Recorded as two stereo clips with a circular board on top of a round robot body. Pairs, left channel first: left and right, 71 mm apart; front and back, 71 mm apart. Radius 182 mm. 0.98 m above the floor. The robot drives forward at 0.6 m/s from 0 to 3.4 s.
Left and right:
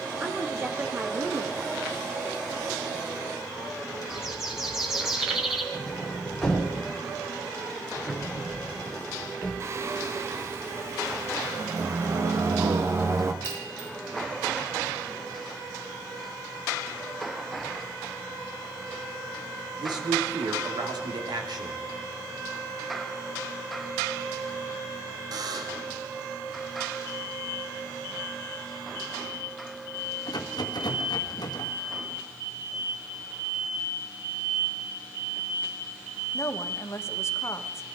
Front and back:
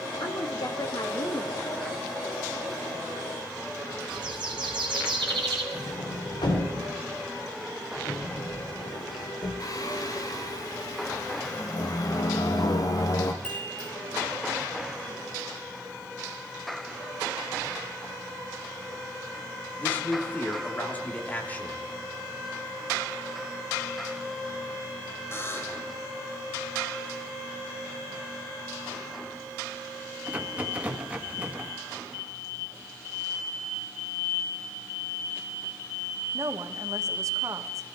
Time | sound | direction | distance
0.2 | a woman speaking | 25° right | 3 m
4.1 | a bird | 175° right | 2.5 m
5.7 | a sliding door | 5° left | 3 m
9.6 | singing | 35° right | 1.2 m
13.4 | a chime | 80° right | 5.5 m
19.8 | a man speaking | 70° right | 3.5 m
25.3 | a buzzer | 55° right | 1.3 m
30.3 | a rattle | 110° left | 1.8 m
36.3 | a woman speaking | 140° left | 1.6 m